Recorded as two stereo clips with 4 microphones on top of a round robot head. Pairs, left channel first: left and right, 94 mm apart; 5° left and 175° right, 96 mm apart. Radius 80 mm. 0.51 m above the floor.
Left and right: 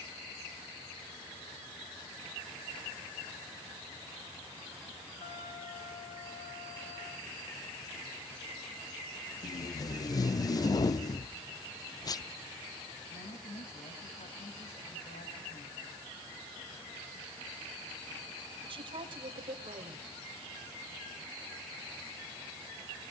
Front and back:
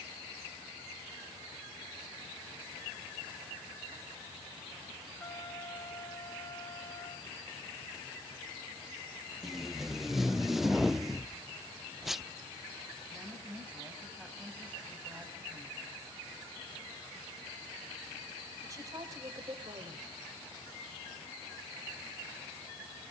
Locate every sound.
5.2 s a trumpet: 80° left, 5.5 m
9.4 s tape being pulled: 100° left, 0.5 m
13.1 s a woman speaking: 110° left, 3 m
18.6 s a woman speaking: 120° right, 2.5 m